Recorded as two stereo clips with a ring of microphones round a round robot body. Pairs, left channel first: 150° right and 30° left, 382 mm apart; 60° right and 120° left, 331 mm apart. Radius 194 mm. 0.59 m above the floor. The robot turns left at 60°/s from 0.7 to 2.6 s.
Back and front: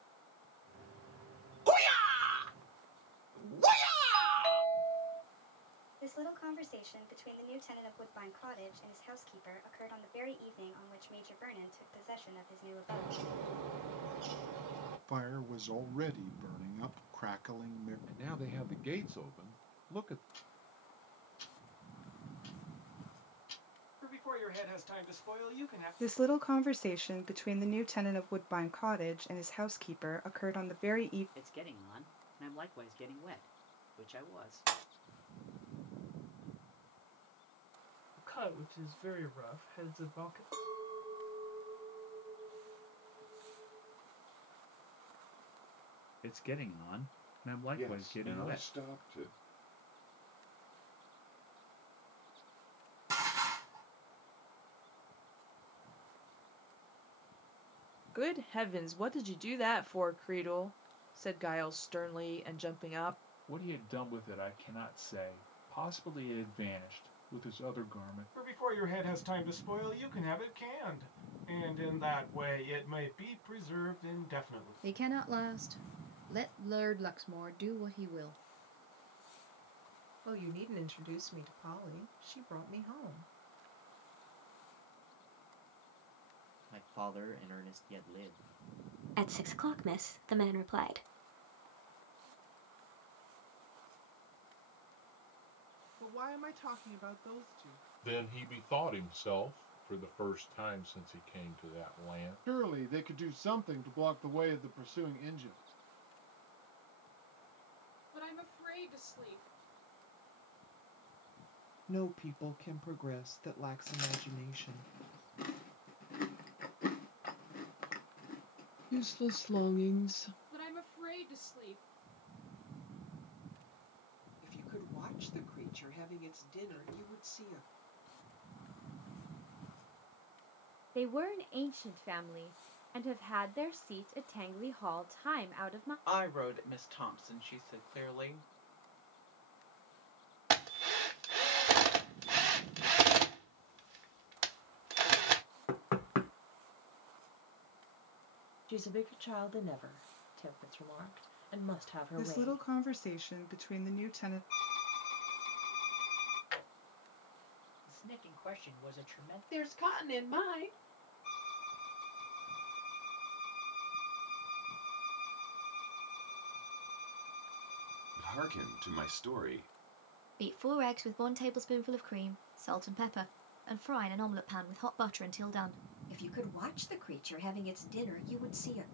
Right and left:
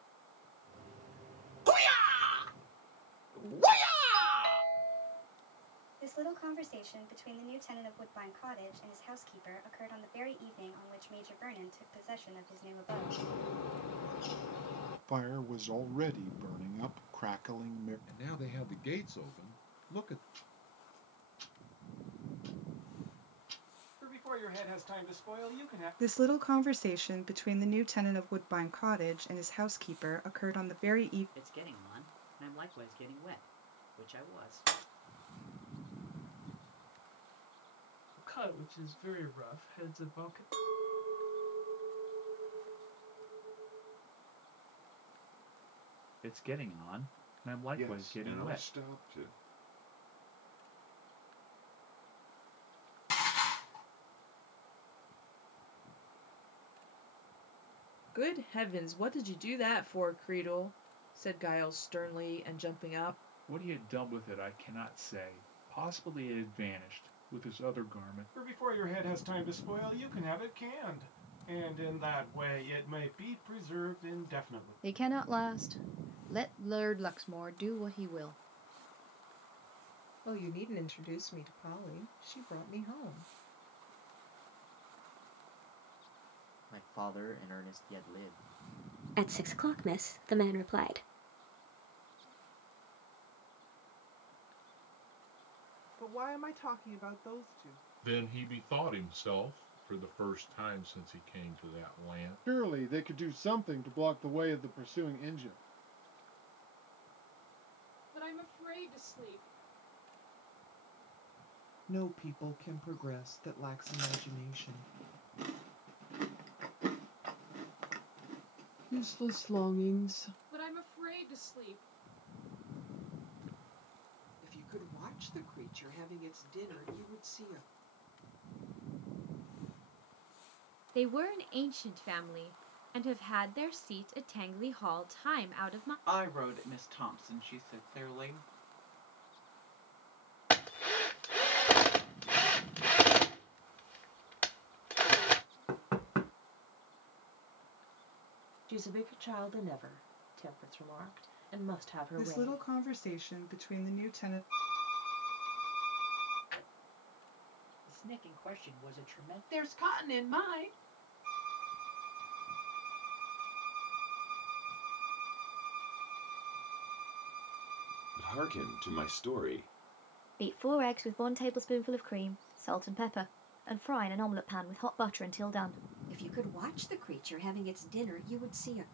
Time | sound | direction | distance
1.7 | a shout | 95° left | 1.4 m
4.1 | a doorbell | 115° left | 1.4 m
6.0 | a woman speaking | 150° left | 2.5 m
12.9 | a bird | 15° right | 0.6 m
15.1 | a man speaking | 70° left | 0.6 m
18.1 | a man speaking | 55° right | 0.6 m
20.3 | ticking | 170° right | 2.5 m
24.0 | a man speaking | straight behind | 2.5 m
26.0 | a woman speaking | 125° left | 0.7 m
31.4 | a man speaking | 120° left | 1.4 m
34.7 | a pop | 60° left | 0.8 m
38.2 | a woman speaking | 65° right | 1.6 m
40.5 | a clink | 105° left | 0.7 m
46.2 | a man speaking | 160° right | 0.6 m
47.8 | a man speaking | 140° left | 1.3 m
53.1 | dishes clattering | 50° right | 0.6 m
58.1 | a woman speaking | 60° right | 0.6 m
63.5 | a man speaking | 150° left | 1.1 m
68.3 | a man speaking | 175° right | 3 m
74.8 | a woman speaking | 35° left | 0.6 m
80.2 | a woman speaking | 10° right | 1.1 m
86.7 | a man speaking | 5° right | 0.9 m
89.2 | a woman speaking | 60° left | 0.9 m
96.0 | a woman speaking | 20° left | 1.0 m
98.0 | a man speaking | 140° left | 2.5 m
102.5 | a man speaking | 55° left | 0.7 m
108.1 | a woman speaking | 170° right | 1.8 m
111.9 | a woman speaking | 100° right | 0.6 m
113.9 | chewing | 165° left | 0.7 m
118.9 | a woman speaking | 130° right | 0.6 m
120.5 | a woman speaking | 135° left | 2.5 m
124.4 | a woman speaking | 170° left | 2 m
126.6 | a squeak | 35° left | 1.1 m
130.9 | a woman speaking | 110° left | 0.7 m
136.1 | a woman speaking | straight behind | 1.9 m
140.5 | a drill | 25° left | 1.1 m
145.7 | knocking | 150° right | 1.6 m
148.7 | a woman speaking | 170° left | 1.2 m
152.2 | a woman speaking | 105° right | 0.8 m
154.5 | a violin | 115° right | 0.8 m
156.5 | a drawer | 125° right | 0.8 m
157.9 | a man speaking | straight behind | 1.9 m
159.5 | a woman speaking | 140° left | 1.8 m
161.2 | a violin | 165° left | 1.8 m
168.2 | a man speaking | 5° left | 1.4 m
170.4 | a woman speaking | 20° left | 0.8 m
176.1 | a woman speaking | 175° left | 1.6 m